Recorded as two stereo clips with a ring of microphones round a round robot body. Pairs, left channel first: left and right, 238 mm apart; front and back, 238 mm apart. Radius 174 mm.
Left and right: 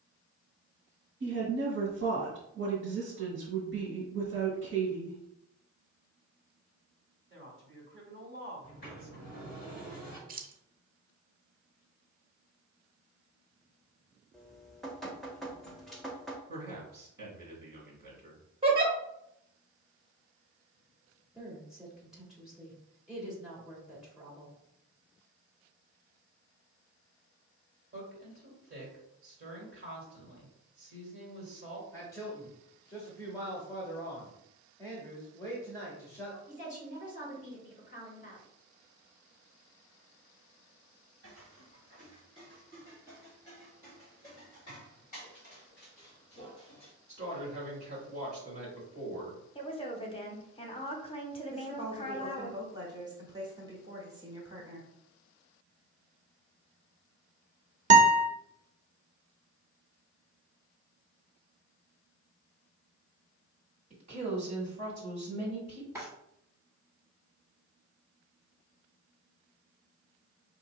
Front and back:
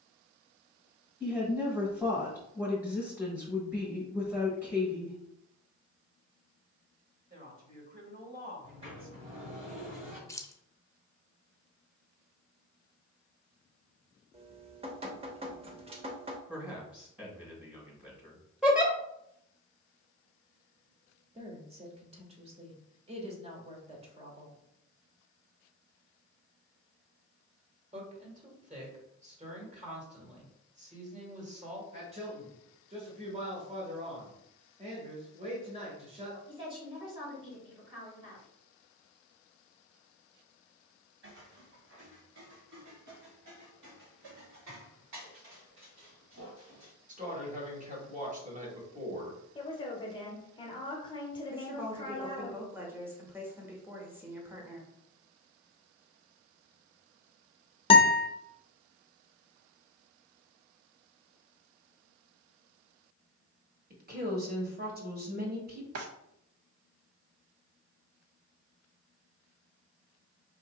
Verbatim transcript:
He had never thought what existence would be without Katie. There ought to be a criminal law against... Perhaps, admitted the young inventor. Bird said contemptuously, "It is not worth the trouble." Cook until thick, stirring constantly, seasoning with salt. At Tilton, just a few miles farther on. Andrews waved tonight to shut... He said she never saw the beat people prowling about. Started having kept watch the night before. It was over then, and all claim to the Mister name of Carlisle... Mister Baldry opened both ledgers and placed them before his senior partner. It kills and throttles many people.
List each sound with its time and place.
1.2 s a woman speaking: 100° right, 1.6 m
7.3 s a woman speaking: 150° right, 1.9 m
8.6 s a sliding door: 125° left, 1.3 m
10.3 s keys jangling: 70° right, 0.7 m
14.3 s dripping: straight behind, 0.6 m
16.5 s a man speaking: 95° right, 1.8 m
18.6 s a giggle: 100° right, 1.4 m
21.4 s a woman speaking: 175° right, 1.1 m
27.9 s a woman speaking: 130° right, 2.0 m
31.9 s a man speaking: 155° left, 1.1 m
36.5 s a woman speaking: 125° left, 1.7 m
41.2 s footsteps: 145° right, 1.9 m; by 46.9 s 140° left, 3 m
47.1 s a man speaking: 140° right, 1.7 m
49.5 s a woman speaking: 50° left, 0.9 m
51.5 s a woman speaking: 120° right, 1.1 m
57.9 s a guitar: 55° right, 0.7 m
63.9 s a woman speaking: 145° right, 1.7 m
66.0 s a drawer: 170° right, 0.8 m